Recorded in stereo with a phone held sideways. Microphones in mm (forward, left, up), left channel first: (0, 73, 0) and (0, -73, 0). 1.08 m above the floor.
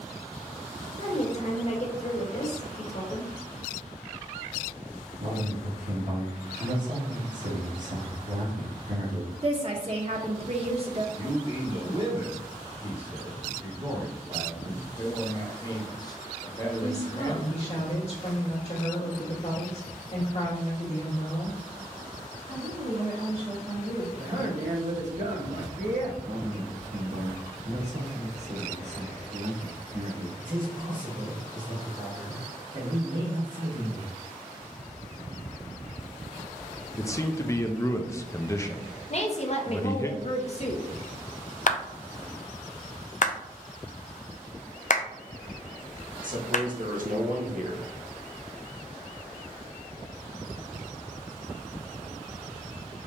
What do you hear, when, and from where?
1.0 s a woman speaking: 50° left (ahead or behind), 1.2 m
5.2 s a man speaking: 60° right (ahead or behind), 1.6 m
9.4 s a woman speaking: 45° right (ahead or behind), 1.0 m
11.2 s a man speaking: 40° right (ahead or behind), 2.5 m
15.0 s a man speaking: 30° left (ahead or behind), 0.9 m
16.8 s a woman speaking: 45° left (ahead or behind), 2 m
22.5 s a woman speaking: 60° right (ahead or behind), 2 m
24.2 s a man speaking: 55° right (ahead or behind), 1.5 m
26.2 s a man speaking: 50° right (ahead or behind), 1.5 m
30.4 s a man speaking: 70° right (ahead or behind), 2.5 m
37.0 s a man speaking: 20° left (ahead or behind), 0.5 m
39.1 s a woman speaking: 50° left (ahead or behind), 0.7 m
41.7 s a clap: 60° left (ahead or behind), 0.5 m
46.2 s a man speaking: 65° right (ahead or behind), 1.1 m